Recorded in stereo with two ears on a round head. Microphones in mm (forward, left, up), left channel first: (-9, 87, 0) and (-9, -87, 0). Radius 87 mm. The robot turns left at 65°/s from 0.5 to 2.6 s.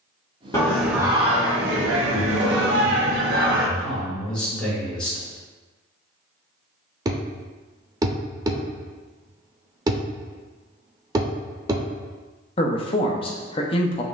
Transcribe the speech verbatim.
Tom was dazed. Her reforms, her impulse.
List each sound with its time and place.
0.5 s singing: 15° left, 0.9 m; by 3.7 s 115° right, 0.9 m
3.8 s a man speaking: 5° left (ahead or behind), 1.6 m
7.0 s a thud: 20° right (ahead or behind), 0.6 m
12.6 s a man speaking: 30° left (ahead or behind), 0.6 m